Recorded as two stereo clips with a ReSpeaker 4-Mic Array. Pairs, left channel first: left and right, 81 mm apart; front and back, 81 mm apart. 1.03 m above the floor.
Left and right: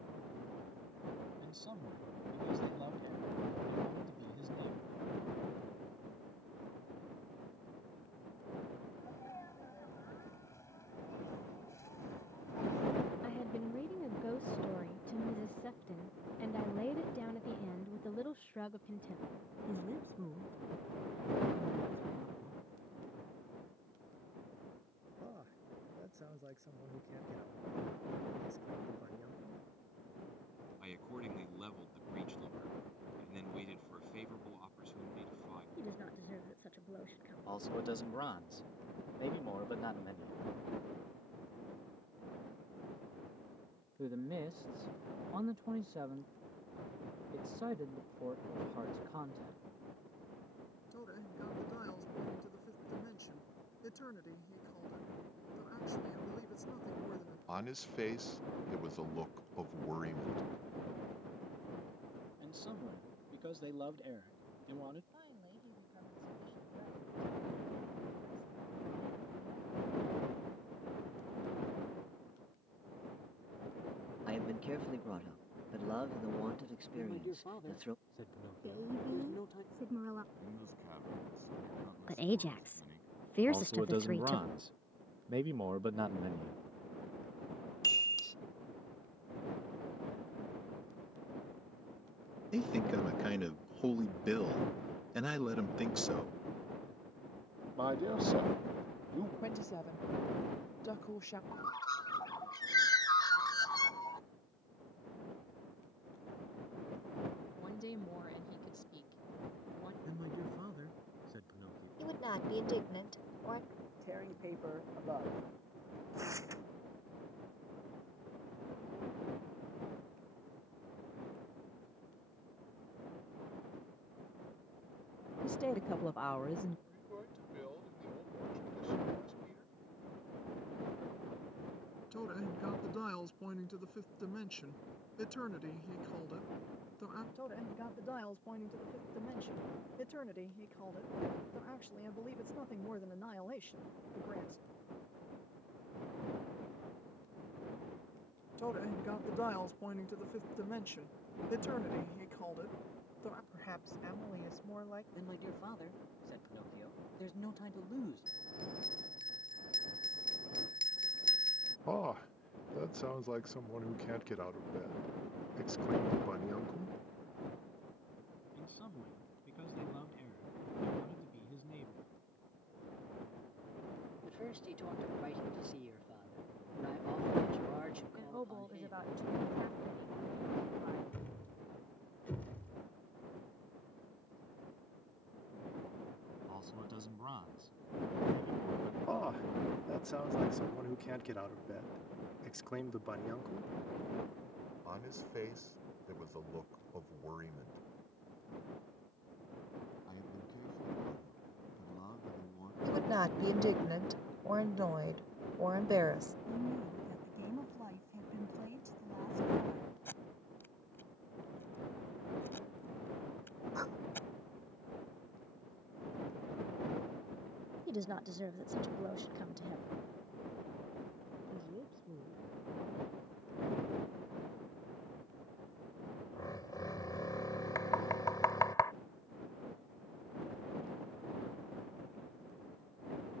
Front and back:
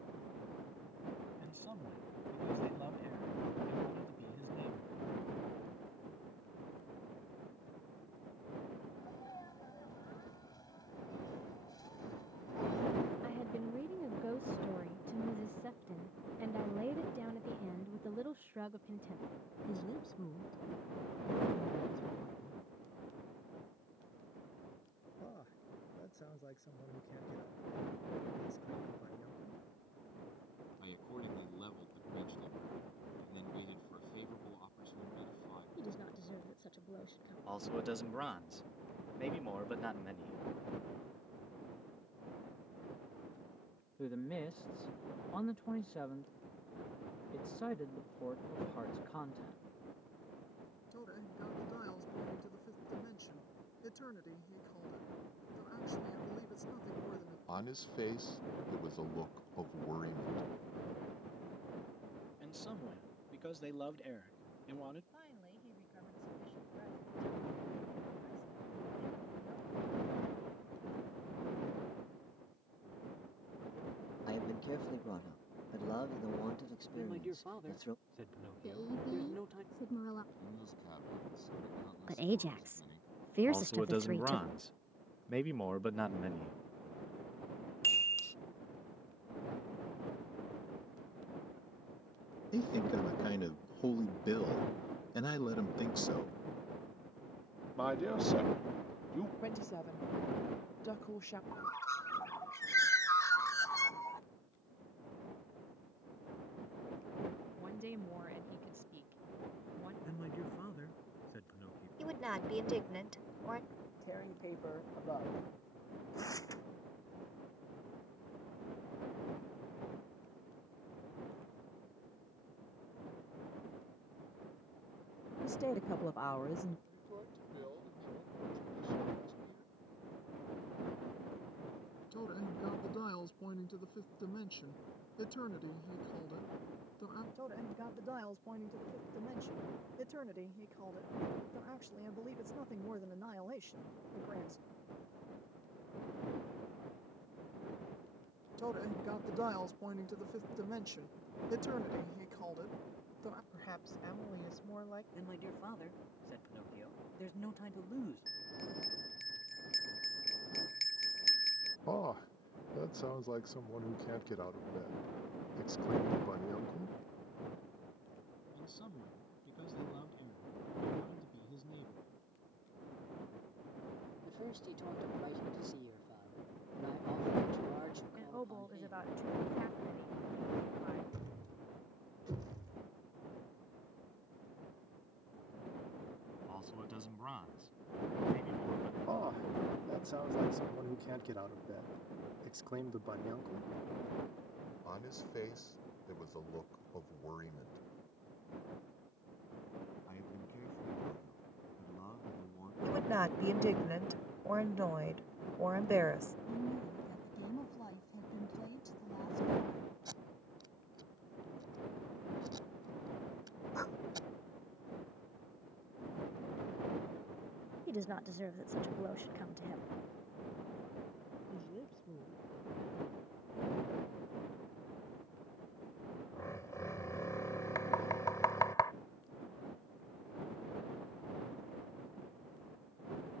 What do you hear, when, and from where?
1.4 s a man speaking: 115° right
9.0 s a sneeze: 35° left
13.2 s a woman speaking: 140° left
19.7 s a woman speaking: 30° right
25.2 s a man speaking: 40° right
30.8 s a man speaking: 10° right
35.8 s a woman speaking: 20° left
37.5 s a man speaking: 95° left
44.0 s a man speaking: 70° right
50.9 s a woman speaking: 45° left
57.5 s a man speaking: straight ahead
62.4 s a man speaking: 85° right
65.1 s a woman speaking: 100° right
74.3 s a man speaking: 20° right
77.0 s a man speaking: 105° left
78.6 s a woman speaking: 35° right
80.3 s a man speaking: 30° right
82.1 s a woman speaking: 140° left
83.5 s a man speaking: 85° right
87.8 s a chime: 55° left
92.5 s a man speaking: 10° right
97.8 s a man speaking: 95° right
99.4 s a woman speaking: 45° left
101.5 s a bird: 55° left
107.6 s a woman speaking: 120° left
110.0 s a man speaking: 60° right
112.0 s a woman speaking: 100° left
113.7 s tearing paper: 40° right
125.4 s a woman speaking: 25° left
126.9 s a man speaking: 170° right
132.1 s a woman speaking: 5° left
137.3 s a woman speaking: 150° left
148.6 s a woman speaking: 145° left
153.5 s a woman speaking: 40° left
155.1 s a man speaking: 55° left
158.3 s a bell: 85° right
161.9 s a man speaking: 10° left
168.5 s a man speaking: 20° left
174.2 s a man speaking: 165° right
178.2 s a woman speaking: 120° right
181.1 s a thud: 155° left
186.5 s a man speaking: 105° right
189.1 s a man speaking: 170° left
194.8 s a man speaking: 40° right
200.1 s a man speaking: 60° left
202.8 s a woman speaking: 125° right
206.5 s a woman speaking: 35° right
210.1 s tape being pulled: 150° left
213.8 s breathing: 50° right
217.9 s a woman speaking: 120° right
221.5 s a woman speaking: 80° right
226.3 s a drill: 50° left
227.8 s knocking: 40° left